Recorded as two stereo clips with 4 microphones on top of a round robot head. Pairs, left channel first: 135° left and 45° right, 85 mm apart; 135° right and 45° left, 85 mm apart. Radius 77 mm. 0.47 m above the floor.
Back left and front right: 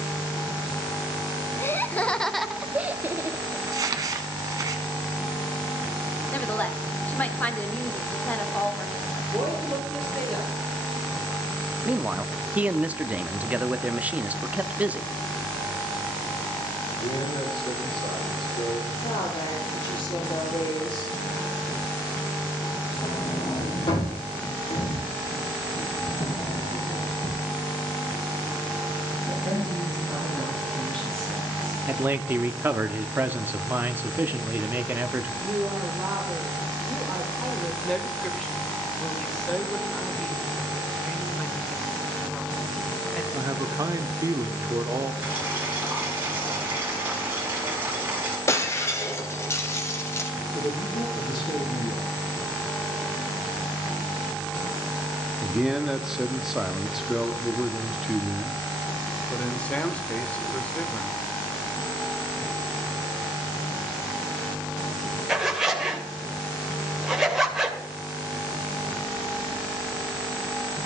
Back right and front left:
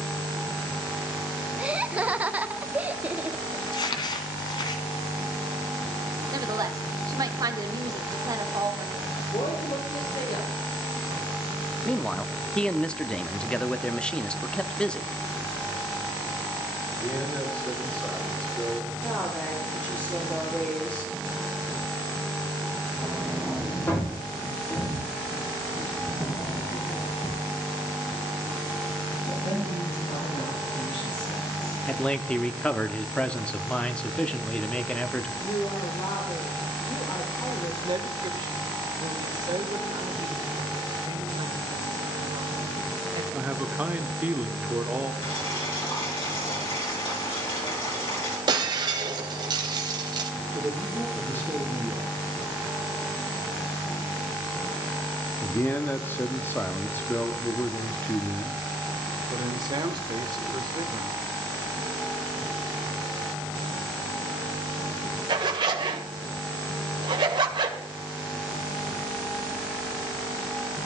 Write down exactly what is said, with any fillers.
Nevertheless, she might find it amusing to pretend to fall over him. Meanwhile, he and Mister Damon, together with their machinist, were kept busy. At length he recovered his presence of mind sufficiently to make an effort. You are Robert. You are Pirate. No description. Only so with an idea. I have a kind feeling toward all. For the people of the state of New York. Again, that sudden silence fell over those two men. But in Sam's case, it was different.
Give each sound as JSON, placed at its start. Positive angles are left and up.
{"t": 1.6, "sound": "laughter", "azimuth_deg": 110, "distance_m": 0.8}
{"t": 3.7, "sound": "crumpling", "azimuth_deg": -95, "distance_m": 1.0}
{"t": 6.3, "sound": "a woman speaking", "azimuth_deg": 70, "distance_m": 1.5}
{"t": 9.1, "sound": "a woman speaking", "azimuth_deg": -140, "distance_m": 10.0}
{"t": 11.8, "sound": "a man speaking", "azimuth_deg": -75, "distance_m": 0.7}
{"t": 16.9, "sound": "a man speaking", "azimuth_deg": 150, "distance_m": 8.0}
{"t": 19.0, "sound": "a woman speaking", "azimuth_deg": 150, "distance_m": 9.5}
{"t": 23.0, "sound": "a sliding door", "azimuth_deg": 160, "distance_m": 5.0}
{"t": 29.3, "sound": "a woman speaking", "azimuth_deg": -150, "distance_m": 6.5}
{"t": 31.9, "sound": "a man speaking", "azimuth_deg": -70, "distance_m": 0.7}
{"t": 35.4, "sound": "a woman speaking", "azimuth_deg": -105, "distance_m": 2.0}
{"t": 37.8, "sound": "a woman speaking", "azimuth_deg": 55, "distance_m": 2.5}
{"t": 43.3, "sound": "a man speaking", "azimuth_deg": -20, "distance_m": 1.1}
{"t": 45.2, "sound": "boiling", "azimuth_deg": -110, "distance_m": 5.0}
{"t": 48.5, "sound": "breaking glass", "azimuth_deg": 80, "distance_m": 1.6}
{"t": 50.5, "sound": "a man speaking", "azimuth_deg": 155, "distance_m": 7.0}
{"t": 55.4, "sound": "a man speaking", "azimuth_deg": -120, "distance_m": 0.8}
{"t": 59.3, "sound": "a man speaking", "azimuth_deg": 60, "distance_m": 1.4}
{"t": 65.3, "sound": "a zipper", "azimuth_deg": 35, "distance_m": 1.9}